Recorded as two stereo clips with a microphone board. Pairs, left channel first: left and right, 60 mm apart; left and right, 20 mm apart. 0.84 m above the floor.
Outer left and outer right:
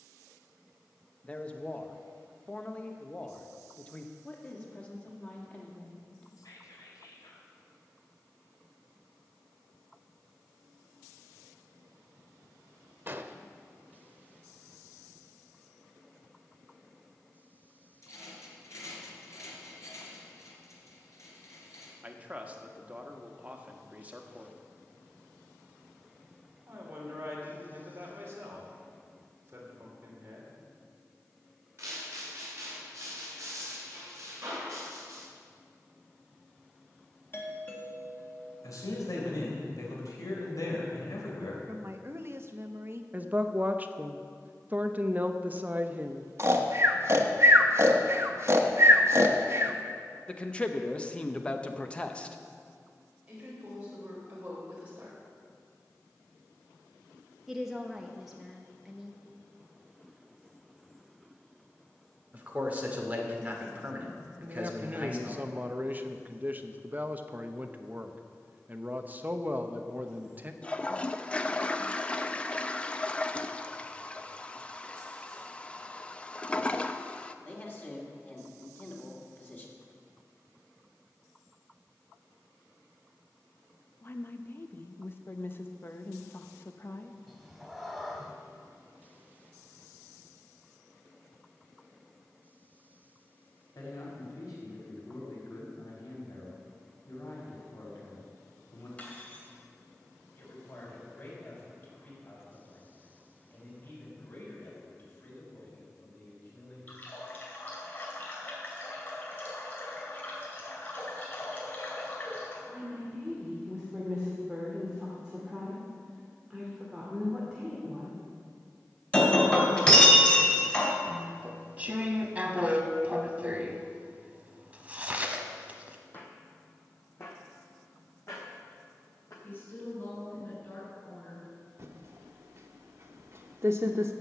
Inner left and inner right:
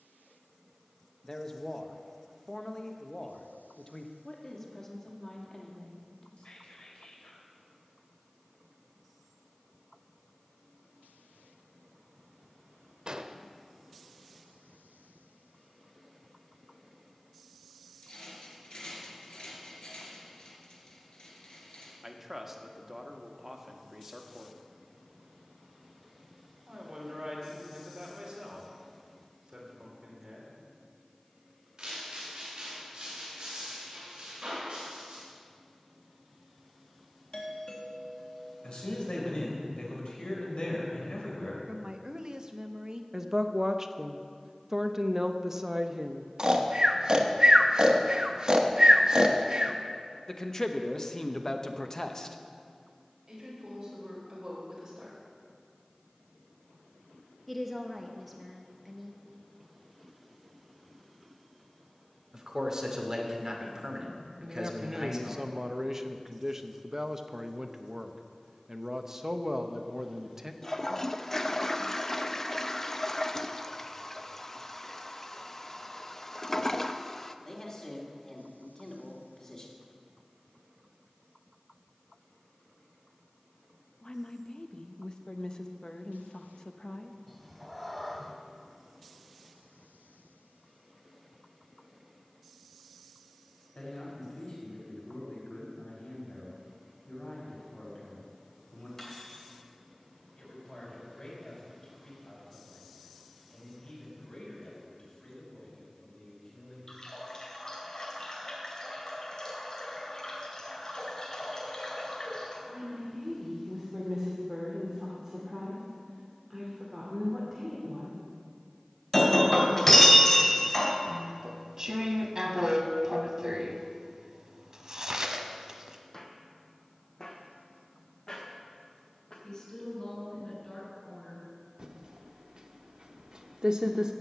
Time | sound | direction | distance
1.2 | a man speaking | 20° left (ahead or behind) | 1.0 m
4.2 | a woman speaking | 25° left (ahead or behind) | 2 m
6.4 | whispering | 85° left | 3.5 m
13.1 | an explosion | 35° right (ahead or behind) | 0.7 m
18.0 | a rattle | 60° left (ahead or behind) | 3 m
22.0 | a man speaking | 25° right (ahead or behind) | 1.3 m
26.7 | a man speaking | 35° right (ahead or behind) | 3 m
31.8 | footsteps | 45° right (ahead or behind) | 6 m
37.3 | a doorbell | 35° left (ahead or behind) | 2 m
38.6 | a man speaking | 70° left (ahead or behind) | 3.5 m
41.7 | a woman speaking | 45° right (ahead or behind) | 0.8 m
43.1 | a woman speaking | 30° right (ahead or behind) | 0.6 m
46.4 | snoring | 50° right (ahead or behind) | 1.0 m
50.3 | a man speaking | 20° left (ahead or behind) | 0.8 m
53.3 | a woman speaking | 25° right (ahead or behind) | 4.5 m
57.5 | a woman speaking | 5° right (ahead or behind) | 0.8 m
62.3 | a man speaking | 25° right (ahead or behind) | 2 m
64.4 | a man speaking | 30° right (ahead or behind) | 0.8 m
70.6 | a toilet flushing | 20° left (ahead or behind) | 0.5 m
77.5 | a man speaking | 30° left (ahead or behind) | 2.5 m
84.0 | a woman speaking | 40° left (ahead or behind) | 0.8 m
87.3 | a cat meowing | 5° left (ahead or behind) | 2.0 m
93.8 | a man speaking | 70° left (ahead or behind) | 6 m
99.0 | cutlery clinking | 25° left (ahead or behind) | 2.5 m
100.3 | a man speaking | 40° left (ahead or behind) | 5.5 m
106.9 | a running tap | 35° left (ahead or behind) | 4.5 m
112.7 | a woman speaking | 10° right (ahead or behind) | 2 m
119.1 | breaking glass | 20° left (ahead or behind) | 2.5 m
121.0 | chewing | 25° right (ahead or behind) | 1.0 m
126.1 | footsteps | 35° left (ahead or behind) | 1.5 m
129.4 | a woman speaking | 35° left (ahead or behind) | 5.5 m
131.8 | typing on a keyboard | 50° right (ahead or behind) | 0.9 m